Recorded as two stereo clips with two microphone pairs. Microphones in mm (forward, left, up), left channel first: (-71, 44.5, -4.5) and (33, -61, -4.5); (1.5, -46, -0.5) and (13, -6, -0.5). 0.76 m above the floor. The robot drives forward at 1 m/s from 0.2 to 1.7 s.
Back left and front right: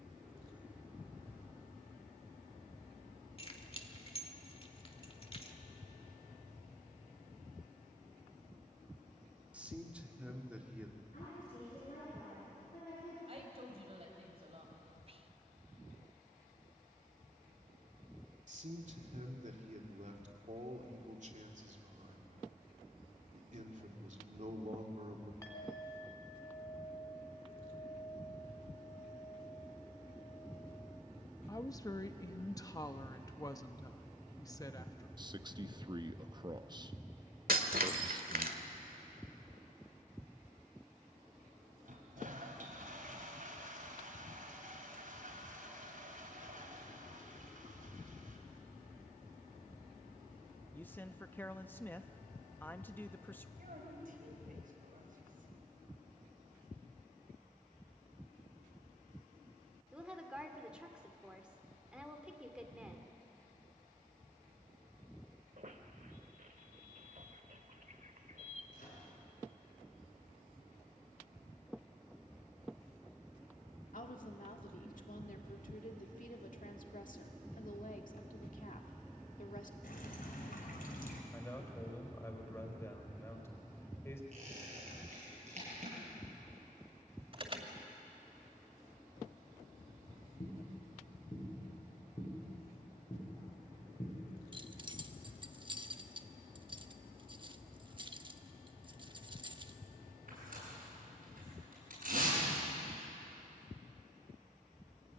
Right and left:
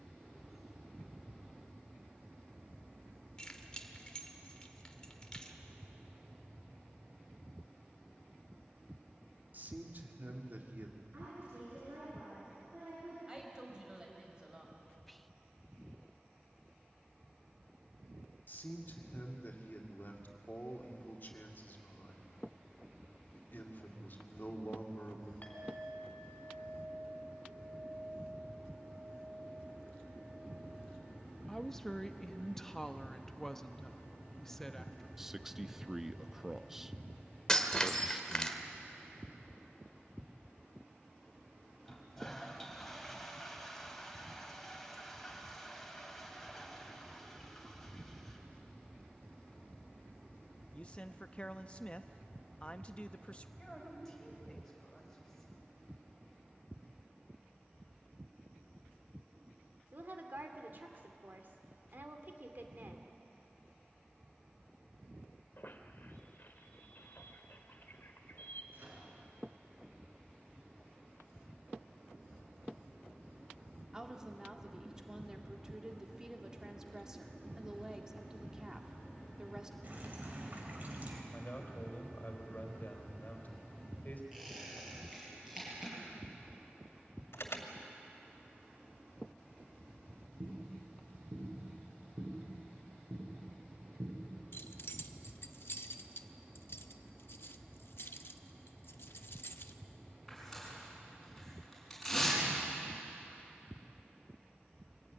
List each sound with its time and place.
3.4 s keys jangling: 175° right, 1.7 m
9.5 s a man speaking: 35° left, 2 m
11.1 s a woman speaking: 105° left, 10 m
13.3 s a woman speaking: 5° left, 4.5 m
15.1 s whispering: 20° right, 0.8 m
18.5 s a man speaking: 70° right, 2.5 m
25.4 s a clink: 160° right, 3.5 m
31.5 s a woman speaking: straight behind, 0.9 m
35.2 s a man speaking: 5° right, 0.7 m
37.5 s breaking glass: 35° right, 1.5 m
41.9 s a toilet flushing: 20° right, 3 m
47.8 s a child speaking: 35° right, 5 m
50.7 s a man speaking: 155° right, 0.5 m
53.6 s a woman speaking: 25° right, 4.5 m
59.9 s a woman speaking: 40° left, 2.5 m
65.6 s a squeak: 75° right, 1.3 m
68.7 s a microwave: 105° left, 7.5 m
73.9 s a woman speaking: 150° left, 2.0 m
79.8 s dripping: 120° left, 3 m
81.3 s a man speaking: 155° right, 3.5 m
84.3 s a squeak: 5° right, 9.5 m
87.3 s an alarm: 100° right, 2 m
89.9 s footsteps: 90° left, 8 m; by 94.2 s 75° left, 9 m
94.5 s keys jangling: 100° right, 0.8 m
100.3 s tearing paper: 20° right, 8.5 m